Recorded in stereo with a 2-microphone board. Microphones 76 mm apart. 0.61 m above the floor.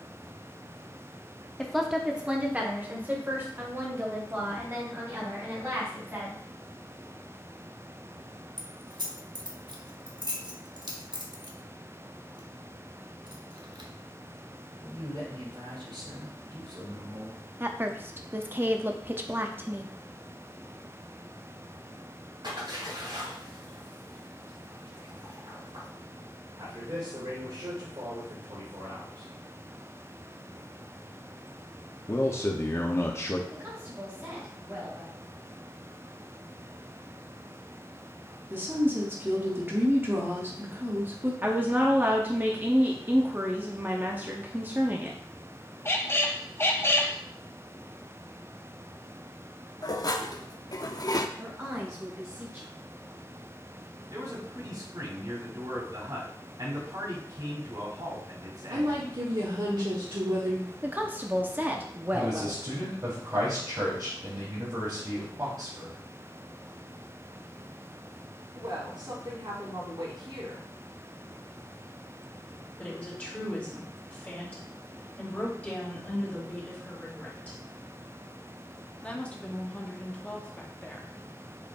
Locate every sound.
1.6 s a woman speaking: 5° left (ahead or behind), 0.8 m; by 6.4 s 35° right (ahead or behind), 4.5 m
8.6 s keys jangling: 65° right (ahead or behind), 1.0 m
14.8 s a man speaking: 70° right (ahead or behind), 4 m
17.6 s a woman speaking: 25° right (ahead or behind), 0.6 m
22.4 s a splash: 70° right (ahead or behind), 3.5 m
26.6 s a man speaking: 55° right (ahead or behind), 2 m
32.1 s a man speaking: 35° left (ahead or behind), 0.8 m
33.5 s a woman speaking: 35° right (ahead or behind), 4 m
38.5 s a woman speaking: 25° right (ahead or behind), 1.6 m
41.4 s a woman speaking: 25° right (ahead or behind), 0.8 m
45.9 s a squeak: 30° left (ahead or behind), 0.8 m
49.8 s dishes clattering: 50° left (ahead or behind), 0.6 m
51.4 s a woman speaking: 35° right (ahead or behind), 3.5 m
54.1 s a man speaking: 50° right (ahead or behind), 4 m
58.7 s a woman speaking: 60° right (ahead or behind), 1.3 m
60.8 s a woman speaking: 25° right (ahead or behind), 0.9 m
62.1 s a man speaking: 40° right (ahead or behind), 3 m
68.5 s a woman speaking: 70° right (ahead or behind), 4 m
72.8 s a woman speaking: 20° left (ahead or behind), 2.5 m
79.0 s a woman speaking: 15° left (ahead or behind), 0.9 m